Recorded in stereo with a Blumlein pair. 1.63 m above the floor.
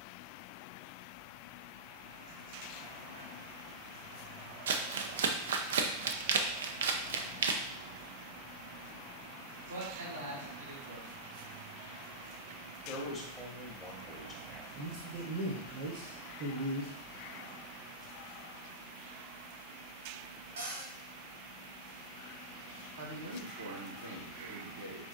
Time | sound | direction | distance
4.7 | crumpling | 60° right | 0.5 m
9.7 | a man speaking | 65° right | 1.7 m
12.9 | a man speaking | 5° left | 1.1 m
14.8 | a man speaking | 45° right | 1.1 m
20.6 | a cupboard door | 70° right | 1.7 m
23.0 | a man speaking | 55° right | 1.5 m